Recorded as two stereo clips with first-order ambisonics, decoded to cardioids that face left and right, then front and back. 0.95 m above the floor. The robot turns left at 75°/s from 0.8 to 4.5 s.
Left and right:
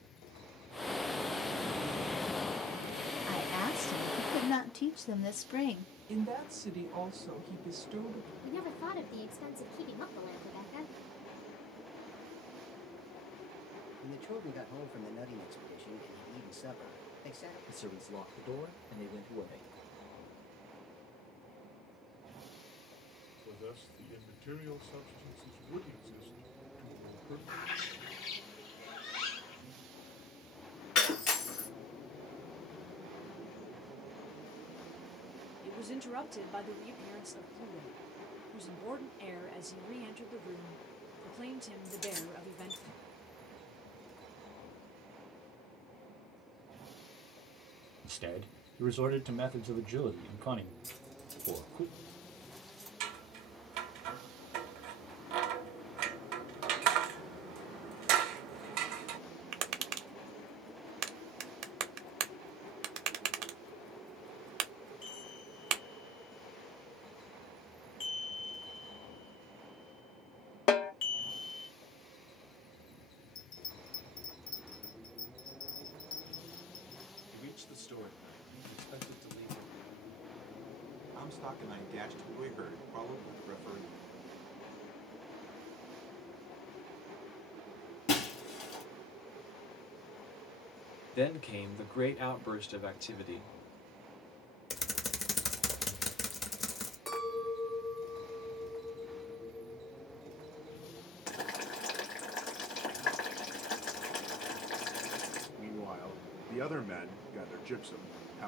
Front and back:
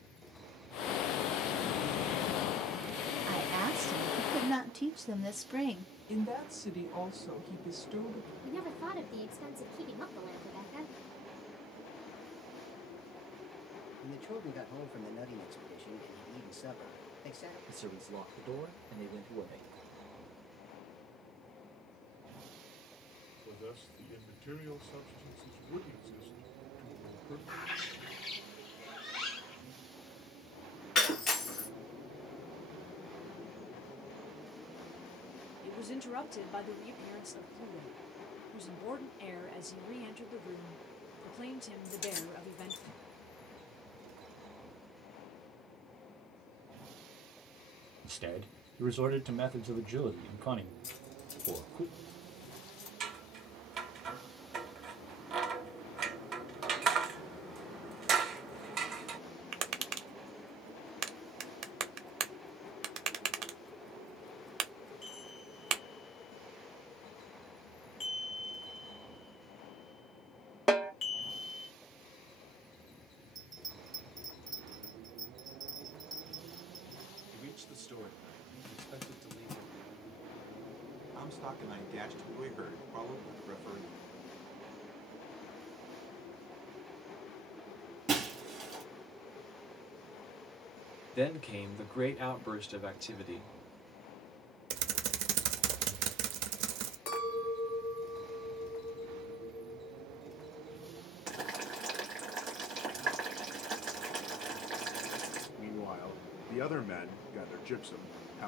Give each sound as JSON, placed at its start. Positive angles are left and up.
{"t": 3.3, "sound": "a woman speaking", "azimuth_deg": 180, "distance_m": 0.7}
{"t": 6.1, "sound": "a woman speaking", "azimuth_deg": -95, "distance_m": 0.9}
{"t": 8.4, "sound": "a woman speaking", "azimuth_deg": 85, "distance_m": 1.3}
{"t": 14.0, "sound": "a man speaking", "azimuth_deg": 50, "distance_m": 0.8}
{"t": 17.7, "sound": "a man speaking", "azimuth_deg": 135, "distance_m": 0.7}
{"t": 23.4, "sound": "a man speaking", "azimuth_deg": 55, "distance_m": 1.5}
{"t": 27.5, "sound": "a bird", "azimuth_deg": 70, "distance_m": 1.4}
{"t": 30.9, "sound": "breaking glass", "azimuth_deg": 60, "distance_m": 1.5}
{"t": 35.6, "sound": "a woman speaking", "azimuth_deg": -10, "distance_m": 0.7}
{"t": 41.9, "sound": "keys jangling", "azimuth_deg": 20, "distance_m": 1.2}
{"t": 48.0, "sound": "a man speaking", "azimuth_deg": -135, "distance_m": 0.6}
{"t": 50.8, "sound": "keys jangling", "azimuth_deg": -5, "distance_m": 1.1}
{"t": 53.0, "sound": "scissors", "azimuth_deg": -125, "distance_m": 0.6}
{"t": 59.5, "sound": "tapping", "azimuth_deg": -130, "distance_m": 0.5}
{"t": 65.0, "sound": "a chime", "azimuth_deg": 60, "distance_m": 1.8}
{"t": 70.7, "sound": "a snare drum", "azimuth_deg": 90, "distance_m": 1.0}
{"t": 73.3, "sound": "a bell", "azimuth_deg": 95, "distance_m": 1.7}
{"t": 77.3, "sound": "a man speaking", "azimuth_deg": 125, "distance_m": 1.4}
{"t": 78.7, "sound": "a zipper", "azimuth_deg": 70, "distance_m": 0.7}
{"t": 81.2, "sound": "a man speaking", "azimuth_deg": -140, "distance_m": 0.8}
{"t": 88.1, "sound": "breaking glass", "azimuth_deg": 125, "distance_m": 1.5}
{"t": 91.1, "sound": "a man speaking", "azimuth_deg": 75, "distance_m": 1.4}
{"t": 94.7, "sound": "typing on a keyboard", "azimuth_deg": 165, "distance_m": 0.5}
{"t": 97.1, "sound": "a clink", "azimuth_deg": 5, "distance_m": 1.3}
{"t": 101.3, "sound": "boiling", "azimuth_deg": 135, "distance_m": 1.8}
{"t": 105.6, "sound": "a man speaking", "azimuth_deg": -5, "distance_m": 0.5}